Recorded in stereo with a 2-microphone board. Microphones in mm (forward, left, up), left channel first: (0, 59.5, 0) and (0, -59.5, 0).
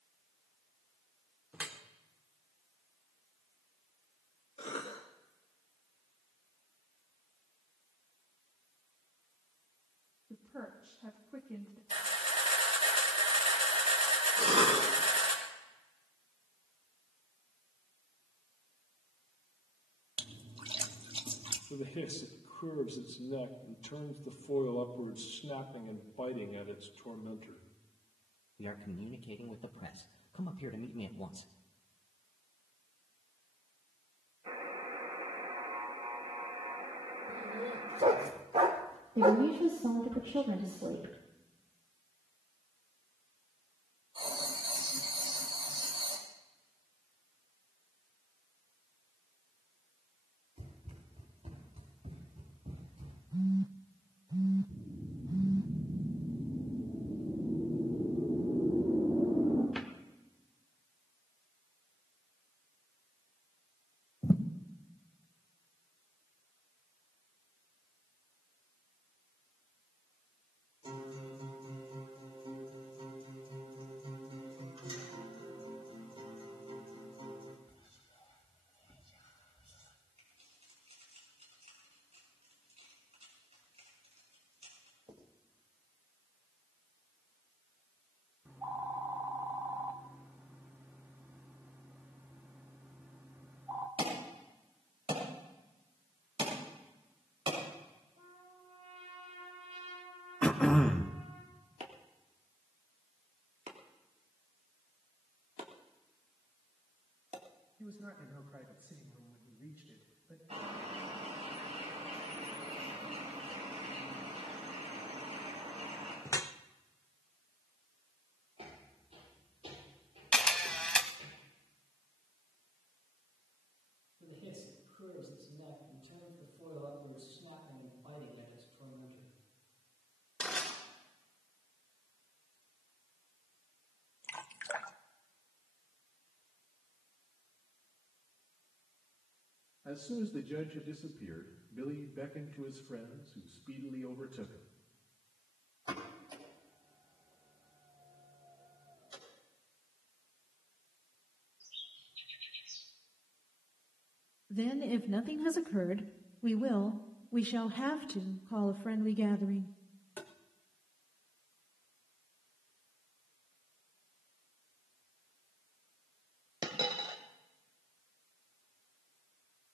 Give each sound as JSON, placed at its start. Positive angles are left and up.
{"t": 1.5, "sound": "dripping", "side_deg": -10, "distance_m": 1.5}
{"t": 4.6, "sound": "a cough", "side_deg": 65, "distance_m": 2.0}
{"t": 10.3, "sound": "a woman speaking", "side_deg": -15, "distance_m": 2.0}
{"t": 11.9, "sound": "a camera shutter", "side_deg": -70, "distance_m": 2.5}
{"t": 14.4, "sound": "a cough", "side_deg": -65, "distance_m": 6.0}
{"t": 20.2, "sound": "a splash", "side_deg": -55, "distance_m": 0.8}
{"t": 21.7, "sound": "a man speaking", "side_deg": 70, "distance_m": 1.7}
{"t": 28.6, "sound": "a man speaking", "side_deg": 60, "distance_m": 0.8}
{"t": 34.5, "sound": "a buzzer", "side_deg": -55, "distance_m": 1.3}
{"t": 37.3, "sound": "a dog barking", "side_deg": -70, "distance_m": 1.2}
{"t": 39.1, "sound": "a woman speaking", "side_deg": -60, "distance_m": 1.9}
{"t": 44.1, "sound": "writing", "side_deg": -50, "distance_m": 3.5}
{"t": 50.6, "sound": "running footsteps", "side_deg": -70, "distance_m": 7.5}
{"t": 53.3, "sound": "a phone buzzing", "side_deg": -35, "distance_m": 0.7}
{"t": 54.7, "sound": "a whoosh", "side_deg": -60, "distance_m": 5.5}
{"t": 59.8, "sound": "a cupboard door", "side_deg": 0, "distance_m": 1.4}
{"t": 64.2, "sound": "a thud", "side_deg": 30, "distance_m": 0.9}
{"t": 70.8, "sound": "a guitar", "side_deg": -60, "distance_m": 3.5}
{"t": 77.7, "sound": "whispering", "side_deg": 45, "distance_m": 2.5}
{"t": 80.2, "sound": "keys jangling", "side_deg": -80, "distance_m": 6.5}
{"t": 85.1, "sound": "writing", "side_deg": -45, "distance_m": 3.0}
{"t": 88.5, "sound": "a phone ringing", "side_deg": -20, "distance_m": 1.4}
{"t": 94.0, "sound": "an alarm", "side_deg": -55, "distance_m": 7.5}
{"t": 98.2, "sound": "a trumpet", "side_deg": -80, "distance_m": 9.5}
{"t": 100.4, "sound": "throat clearing", "side_deg": 10, "distance_m": 1.0}
{"t": 101.8, "sound": "chopping", "side_deg": -80, "distance_m": 2.0}
{"t": 107.8, "sound": "a man speaking", "side_deg": -20, "distance_m": 5.0}
{"t": 110.5, "sound": "a bird", "side_deg": -85, "distance_m": 6.5}
{"t": 116.2, "sound": "dripping", "side_deg": 25, "distance_m": 0.6}
{"t": 118.6, "sound": "footsteps", "side_deg": -60, "distance_m": 8.5}
{"t": 120.3, "sound": "a camera shutter", "side_deg": 10, "distance_m": 1.2}
{"t": 124.2, "sound": "a man speaking", "side_deg": -60, "distance_m": 7.5}
{"t": 130.4, "sound": "crushing", "side_deg": 5, "distance_m": 6.5}
{"t": 134.2, "sound": "dripping", "side_deg": 20, "distance_m": 0.5}
{"t": 139.8, "sound": "a man speaking", "side_deg": -10, "distance_m": 1.6}
{"t": 145.9, "sound": "a pop", "side_deg": -45, "distance_m": 4.5}
{"t": 151.6, "sound": "a bird", "side_deg": -70, "distance_m": 1.6}
{"t": 154.5, "sound": "a woman speaking", "side_deg": 15, "distance_m": 0.9}
{"t": 160.2, "sound": "tapping", "side_deg": 15, "distance_m": 1.1}
{"t": 166.6, "sound": "a dropped coin", "side_deg": -40, "distance_m": 1.6}